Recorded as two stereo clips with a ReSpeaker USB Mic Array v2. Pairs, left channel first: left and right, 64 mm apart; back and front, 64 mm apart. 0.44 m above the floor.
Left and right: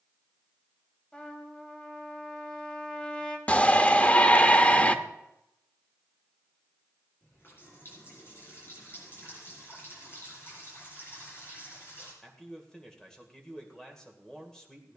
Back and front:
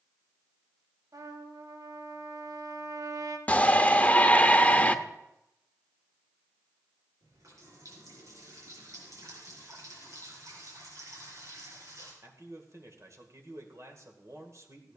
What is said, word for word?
After you have finished, I shall give you a glass of warm, sweet milk.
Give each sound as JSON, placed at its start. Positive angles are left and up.
{"t": 1.1, "sound": "a trumpet", "azimuth_deg": 15, "distance_m": 1.4}
{"t": 3.5, "sound": "a shout", "azimuth_deg": 140, "distance_m": 0.8}
{"t": 7.2, "sound": "a running tap", "azimuth_deg": 35, "distance_m": 5.0}
{"t": 12.2, "sound": "a man speaking", "azimuth_deg": 10, "distance_m": 2.0}